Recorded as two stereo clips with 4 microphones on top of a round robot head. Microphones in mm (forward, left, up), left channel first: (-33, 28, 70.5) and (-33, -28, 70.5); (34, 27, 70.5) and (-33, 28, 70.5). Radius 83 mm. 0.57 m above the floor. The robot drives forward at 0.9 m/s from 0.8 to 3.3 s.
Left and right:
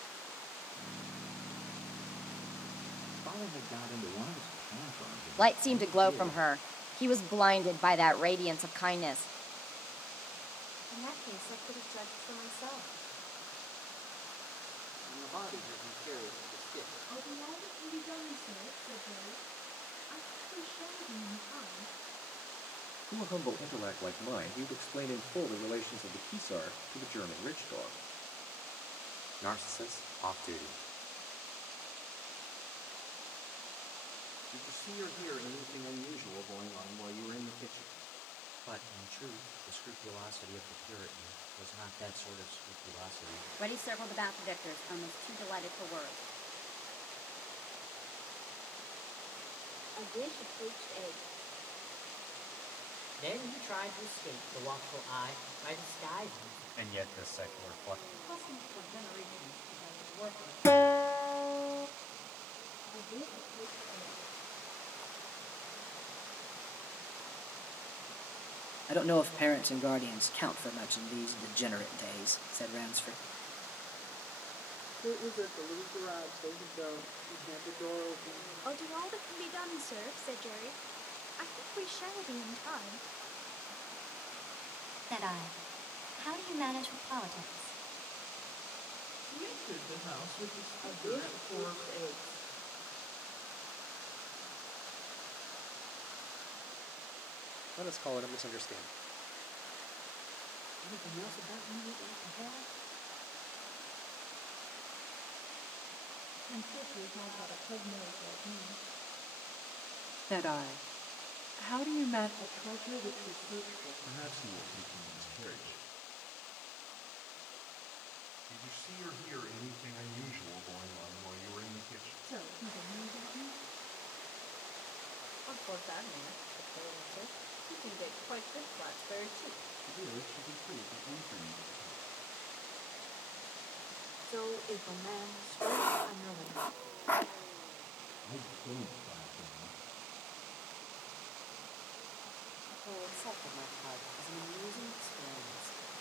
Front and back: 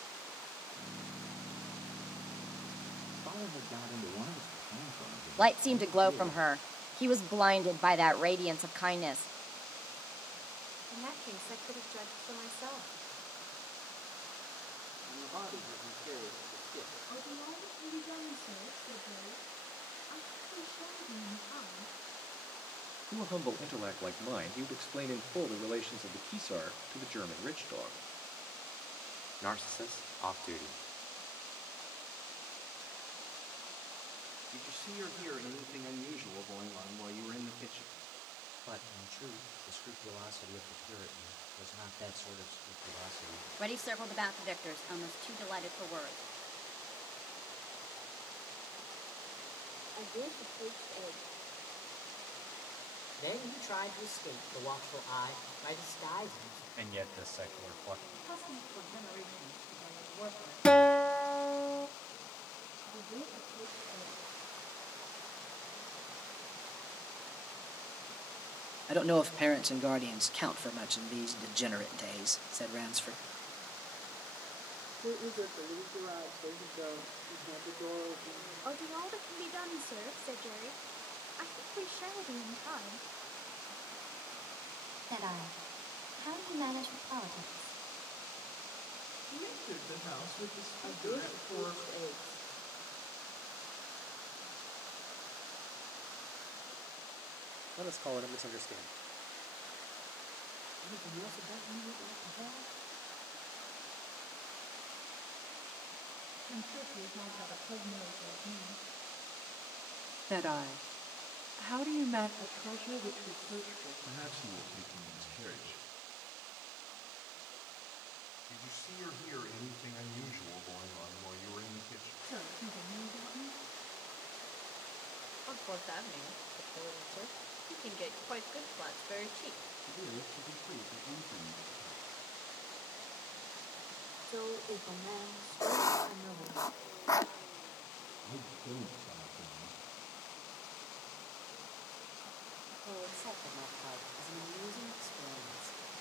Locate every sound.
3.2 s a man speaking: 145° left, 1.9 m
5.4 s a woman speaking: 135° left, 0.6 m
10.9 s a woman speaking: 115° left, 3 m
15.1 s a man speaking: 130° left, 7 m
17.1 s a woman speaking: 10° left, 4.5 m
23.1 s a man speaking: 105° left, 1.3 m
29.4 s a man speaking: 70° left, 1.7 m
34.5 s a man speaking: 110° left, 7 m
38.7 s a man speaking: 145° left, 2.5 m
43.6 s a woman speaking: 90° left, 1.3 m
50.0 s a woman speaking: 165° left, 3 m
53.2 s a man speaking: 30° left, 2.5 m
56.8 s a man speaking: 135° left, 3 m
58.1 s a woman speaking: 50° left, 6 m
60.6 s a guitar: 70° left, 1.2 m
62.9 s a woman speaking: 90° left, 5.5 m
68.9 s a man speaking: 100° left, 1.1 m
75.0 s a woman speaking: 155° left, 1.7 m
78.7 s a woman speaking: 175° left, 1.1 m
85.1 s a woman speaking: 170° right, 2.5 m
89.3 s a woman speaking: 40° left, 6 m
90.8 s a woman speaking: 35° left, 2 m
97.8 s a man speaking: 160° left, 0.8 m
100.8 s a man speaking: 155° left, 2.5 m
106.5 s a woman speaking: 110° left, 9.5 m
110.3 s a woman speaking: 130° left, 1.5 m
112.4 s a woman speaking: 75° left, 7.5 m
114.0 s a man speaking: 115° left, 7.5 m
118.5 s a man speaking: 45° left, 5.5 m
122.2 s a woman speaking: 85° left, 7.5 m
125.5 s a woman speaking: 80° left, 2.5 m
129.9 s a man speaking: 15° left, 6 m
134.3 s a woman speaking: 165° left, 2.5 m
135.6 s writing: 35° left, 0.7 m
138.2 s a man speaking: 10° left, 7.5 m
142.8 s a woman speaking: 140° left, 3 m